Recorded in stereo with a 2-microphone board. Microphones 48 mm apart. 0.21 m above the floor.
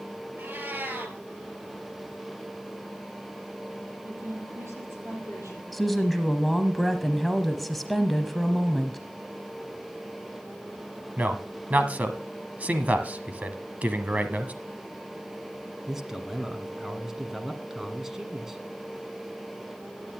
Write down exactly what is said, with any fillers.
Susan drew a long breath and held it suspended for a moment. No, not so. Sing thus, he said, giving the right notes. This dilemma of ours developed Tom's genius.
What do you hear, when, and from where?
0.4 s a cat meowing: 45° right (ahead or behind), 2.5 m
4.0 s a woman speaking: 75° right (ahead or behind), 6.5 m
5.7 s a woman speaking: 5° left (ahead or behind), 1.0 m
11.2 s a man speaking: 35° right (ahead or behind), 1.2 m
15.9 s a man speaking: 5° right (ahead or behind), 1.5 m